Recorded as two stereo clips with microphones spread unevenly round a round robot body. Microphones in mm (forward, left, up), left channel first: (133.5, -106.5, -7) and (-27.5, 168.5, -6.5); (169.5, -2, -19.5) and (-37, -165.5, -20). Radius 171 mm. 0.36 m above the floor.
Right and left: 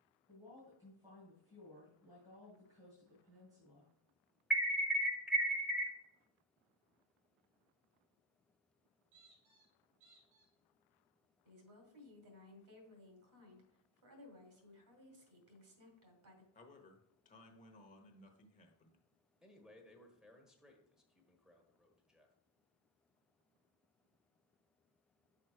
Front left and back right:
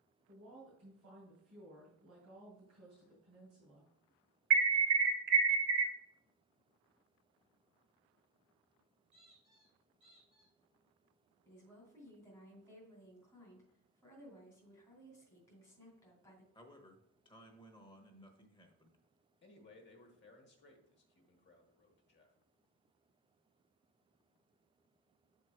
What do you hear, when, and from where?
0.3 s a woman speaking: 160° right, 2.5 m
4.5 s an alarm: 155° right, 0.6 m
9.1 s a squeak: 145° left, 3.5 m
11.4 s a woman speaking: 115° left, 2 m
16.6 s a man speaking: 15° right, 1.0 m
19.4 s a man speaking: 35° left, 1.3 m